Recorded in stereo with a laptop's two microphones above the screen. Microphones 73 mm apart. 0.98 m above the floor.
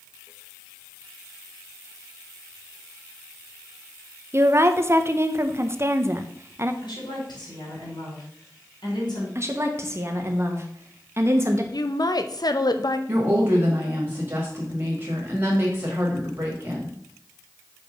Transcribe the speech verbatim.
You arrived this afternoon from Constanza, and I, I should like to see Anna in love. And in some... I should like to see Anna in love. And in some... You might settle it by... You're older than I am, suggested the Major, and that makes it harder to break in.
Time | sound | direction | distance
4.3 | a woman speaking | 35° right (ahead or behind) | 0.6 m
6.8 | a woman speaking | 85° left | 3.5 m
9.3 | a woman speaking | 35° right (ahead or behind) | 1.1 m
11.7 | a woman speaking | 65° left (ahead or behind) | 0.6 m
13.1 | a woman speaking | 30° right (ahead or behind) | 1.7 m